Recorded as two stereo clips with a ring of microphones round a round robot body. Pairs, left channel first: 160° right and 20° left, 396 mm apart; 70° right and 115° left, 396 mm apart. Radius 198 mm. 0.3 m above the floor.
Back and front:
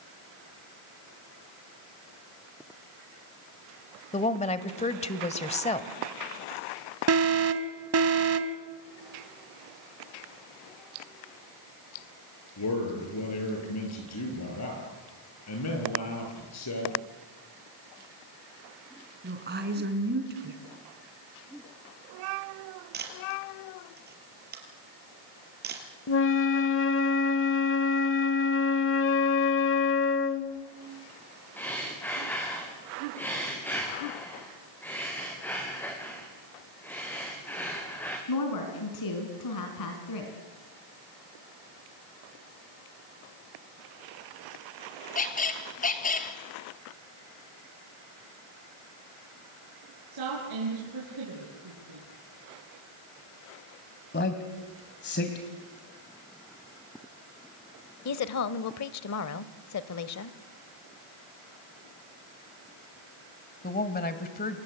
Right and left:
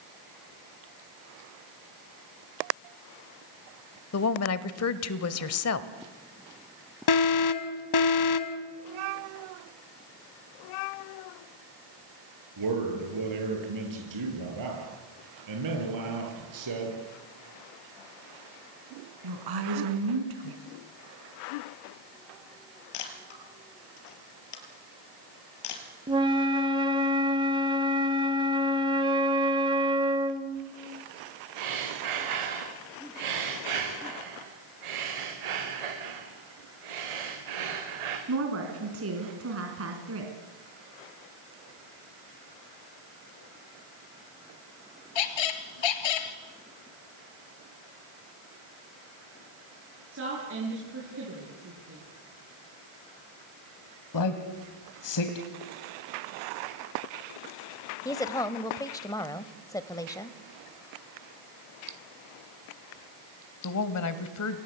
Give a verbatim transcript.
The woman I referred to was yourself. Word of what Eric meant to do got out, and men laughed and said, "Your eyes are new to me." More work from two to half past three. South English prohibited. Like Satan. He's at home and will preach tomorrow, said Felicia. The woman I referred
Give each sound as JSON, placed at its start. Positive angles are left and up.
{"t": 4.1, "sound": "a woman speaking", "azimuth_deg": -90, "distance_m": 1.2}
{"t": 7.1, "sound": "an alarm", "azimuth_deg": -30, "distance_m": 1.3}
{"t": 12.6, "sound": "a man speaking", "azimuth_deg": 155, "distance_m": 7.0}
{"t": 19.2, "sound": "a woman speaking", "azimuth_deg": 85, "distance_m": 3.5}
{"t": 22.9, "sound": "a camera shutter", "azimuth_deg": -45, "distance_m": 4.0}
{"t": 26.1, "sound": "a flute", "azimuth_deg": 180, "distance_m": 1.1}
{"t": 31.6, "sound": "breathing", "azimuth_deg": 115, "distance_m": 5.5}
{"t": 38.3, "sound": "a woman speaking", "azimuth_deg": 165, "distance_m": 3.5}
{"t": 45.1, "sound": "a squeak", "azimuth_deg": -90, "distance_m": 1.8}
{"t": 50.1, "sound": "a woman speaking", "azimuth_deg": 55, "distance_m": 5.5}
{"t": 54.1, "sound": "a man speaking", "azimuth_deg": -100, "distance_m": 1.7}
{"t": 58.0, "sound": "a woman speaking", "azimuth_deg": -145, "distance_m": 1.1}
{"t": 63.6, "sound": "a woman speaking", "azimuth_deg": -95, "distance_m": 1.6}